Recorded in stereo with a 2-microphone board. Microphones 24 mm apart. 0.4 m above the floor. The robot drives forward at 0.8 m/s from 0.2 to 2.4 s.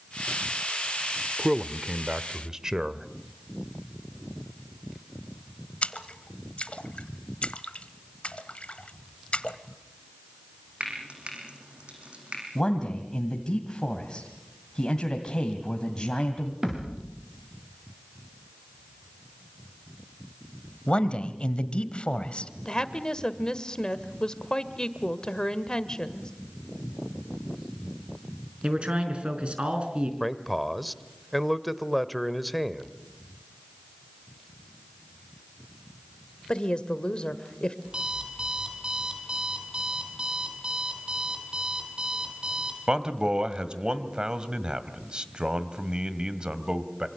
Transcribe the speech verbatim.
Quillen came back to his chair. One day, in the deep forest, he entered a cave where the giant of... One day, in the deep forest... The happiness of Miss Smith was quite equal to her intentions. They were trying to focus all feet... Frank paused and looked at the letter in his hand. But he is the loser if... Fonteboa has one thousand inhabitants, drawn from the Indians on both banks.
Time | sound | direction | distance
1.4 | a man speaking | 30° right (ahead or behind) | 0.8 m
5.8 | a splash | 60° left (ahead or behind) | 1.0 m
10.8 | frying | 60° right (ahead or behind) | 6 m
12.6 | a man speaking | 35° left (ahead or behind) | 2.5 m
16.6 | a thud | 30° right (ahead or behind) | 7 m
20.9 | a man speaking | 50° left (ahead or behind) | 2.0 m
22.6 | a woman speaking | 35° left (ahead or behind) | 1.5 m
28.6 | a man speaking | 50° right (ahead or behind) | 4 m
30.2 | a man speaking | centre (ahead or behind) | 1.1 m
36.5 | a woman speaking | 45° left (ahead or behind) | 1.7 m
37.9 | an alarm clock | 40° right (ahead or behind) | 5 m
42.9 | a man speaking | 40° right (ahead or behind) | 1.8 m